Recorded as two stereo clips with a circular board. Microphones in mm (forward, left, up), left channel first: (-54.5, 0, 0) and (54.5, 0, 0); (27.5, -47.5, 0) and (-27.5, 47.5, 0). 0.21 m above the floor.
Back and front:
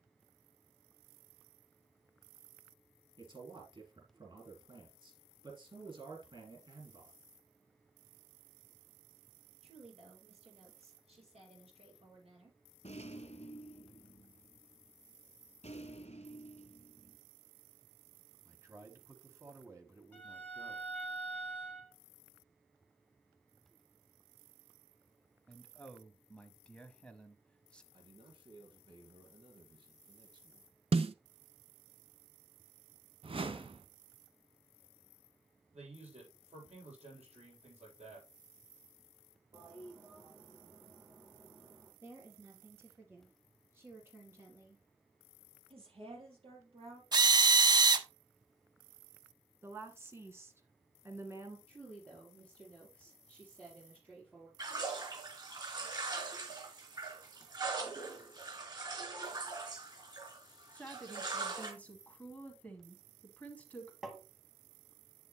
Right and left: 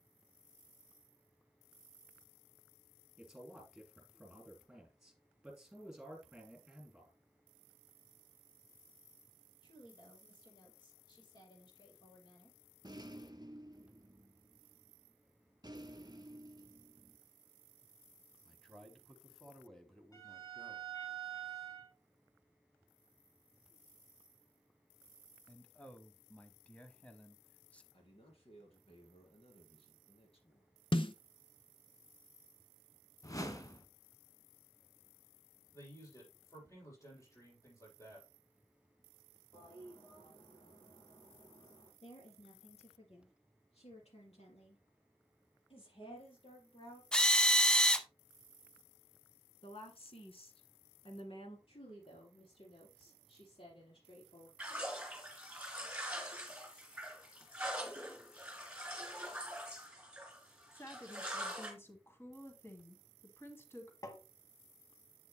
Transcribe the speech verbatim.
It's a lot different from other planets, but so is our planet Anbar. Truly, though, Mister Noakes, she said in a straightforward manner. I tried to put the thought away, but it would not go. And oh, my dear Helen, I did not fail to pay her another visit the next morning. They used it for painless dentistry and things like that. There is nothing to forget, she returned gently. His head is dark brown. The laugh ceased, and the man... Truly, though, Mister Noakes, she said in a straightforward... Sad that he should have done so cruel a thing. The prince took...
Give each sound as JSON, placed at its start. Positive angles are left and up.
{"t": 3.2, "sound": "a man speaking", "azimuth_deg": 35, "distance_m": 4.0}
{"t": 9.6, "sound": "a woman speaking", "azimuth_deg": -15, "distance_m": 6.0}
{"t": 12.8, "sound": "a rattle", "azimuth_deg": 170, "distance_m": 0.6}
{"t": 18.4, "sound": "a man speaking", "azimuth_deg": 20, "distance_m": 1.4}
{"t": 20.1, "sound": "a violin", "azimuth_deg": -110, "distance_m": 2.0}
{"t": 25.5, "sound": "a man speaking", "azimuth_deg": -115, "distance_m": 1.0}
{"t": 27.9, "sound": "a man speaking", "azimuth_deg": -35, "distance_m": 3.5}
{"t": 30.9, "sound": "a snare drum", "azimuth_deg": -25, "distance_m": 0.6}
{"t": 33.2, "sound": "a whoosh", "azimuth_deg": -10, "distance_m": 1.0}
{"t": 35.7, "sound": "a man speaking", "azimuth_deg": 0, "distance_m": 6.5}
{"t": 39.5, "sound": "a toilet flushing", "azimuth_deg": -25, "distance_m": 6.0}
{"t": 42.0, "sound": "a woman speaking", "azimuth_deg": -65, "distance_m": 5.0}
{"t": 45.7, "sound": "a woman speaking", "azimuth_deg": -30, "distance_m": 4.5}
{"t": 47.1, "sound": "a drill", "azimuth_deg": 20, "distance_m": 0.8}
{"t": 49.6, "sound": "a woman speaking", "azimuth_deg": -65, "distance_m": 2.0}
{"t": 51.7, "sound": "a woman speaking", "azimuth_deg": -75, "distance_m": 4.5}
{"t": 54.6, "sound": "a splash", "azimuth_deg": 40, "distance_m": 3.0}
{"t": 60.7, "sound": "a woman speaking", "azimuth_deg": -115, "distance_m": 1.8}
{"t": 64.0, "sound": "tapping", "azimuth_deg": -90, "distance_m": 1.3}